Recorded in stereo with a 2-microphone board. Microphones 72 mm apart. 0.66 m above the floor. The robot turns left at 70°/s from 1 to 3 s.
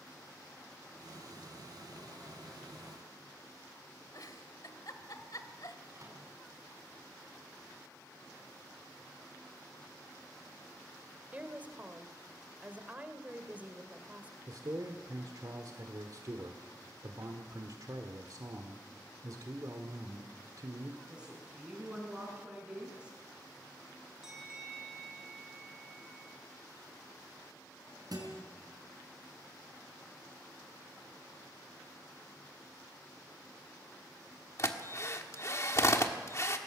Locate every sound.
4.1 s a giggle: 55° left (ahead or behind), 1.4 m
6.0 s a microwave: 50° right (ahead or behind), 6 m
11.3 s a woman speaking: 20° right (ahead or behind), 2 m
14.5 s a man speaking: 60° right (ahead or behind), 1.5 m
21.1 s a woman speaking: 15° right (ahead or behind), 7 m
24.2 s a bell: 10° right (ahead or behind), 6 m
28.1 s a guitar: 60° right (ahead or behind), 5.5 m
34.6 s a drill: 40° left (ahead or behind), 1.4 m